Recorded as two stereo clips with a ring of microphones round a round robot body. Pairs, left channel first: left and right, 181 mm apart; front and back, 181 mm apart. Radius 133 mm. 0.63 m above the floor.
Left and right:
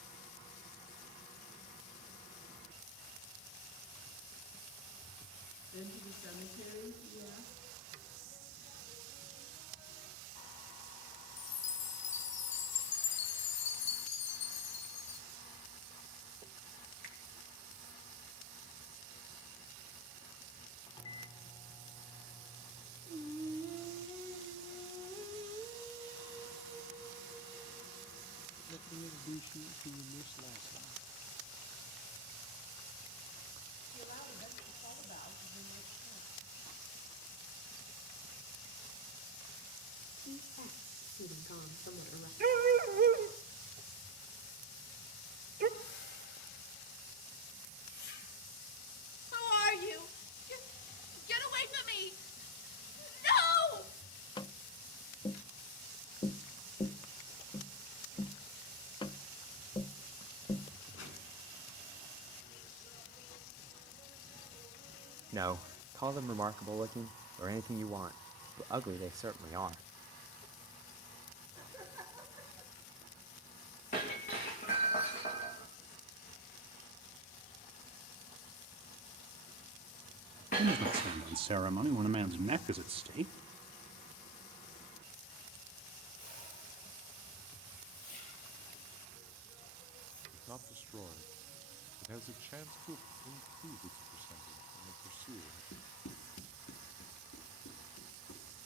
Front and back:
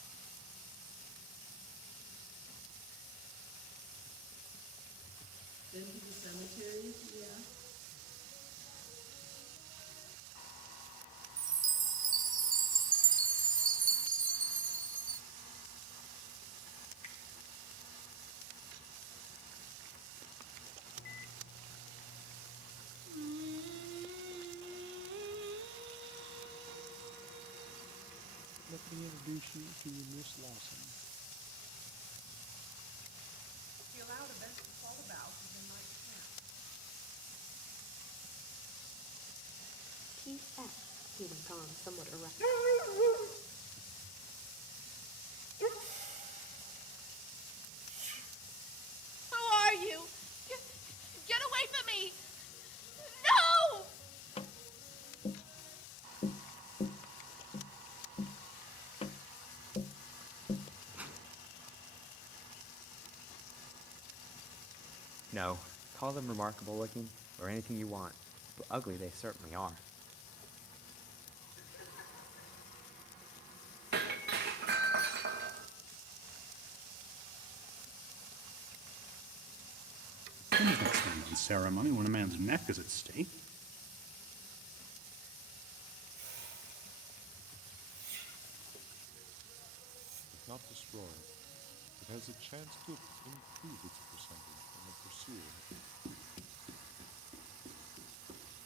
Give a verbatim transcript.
Then to the cemetery, yeah. Lekker douche, die je loslaten. You allow the best to fall about, and then like that. T X, Stephen Kahn, somewhat erect. How are you? Get, get away from me! No! No, call them remarkable looking, or anything you want, but ugly they certainly are. Women don't stand on ceremony when a man's neck is at stake. It's not destroyed. It has a chance to improve its percentage in the pursuit.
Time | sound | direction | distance
5.7 | a woman speaking | 135° left | 9 m
11.4 | a chime | 135° left | 0.9 m
17.0 | a finger snap | 55° left | 7 m
20.9 | a microwave | 25° left | 1.6 m
23.1 | singing | 165° left | 2.5 m
28.7 | a man speaking | 140° left | 0.7 m
33.9 | a woman speaking | 155° left | 4 m
40.2 | a woman speaking | 85° left | 2.5 m
42.4 | a dog barking | 55° right | 3 m
45.8 | a whoosh | 130° left | 4.5 m
49.3 | a shout | 85° left | 1.9 m
54.4 | tapping | 40° left | 0.5 m
60.9 | a whoosh | 100° left | 4.5 m
65.3 | a man speaking | 100° right | 0.6 m
71.5 | laughter | 15° right | 2.5 m
73.9 | breaking glass | 155° left | 6 m
80.6 | a man speaking | 145° right | 0.8 m
86.2 | a whoosh | 155° left | 7 m
90.3 | a man speaking | 160° right | 0.9 m
95.7 | running footsteps | 130° left | 3 m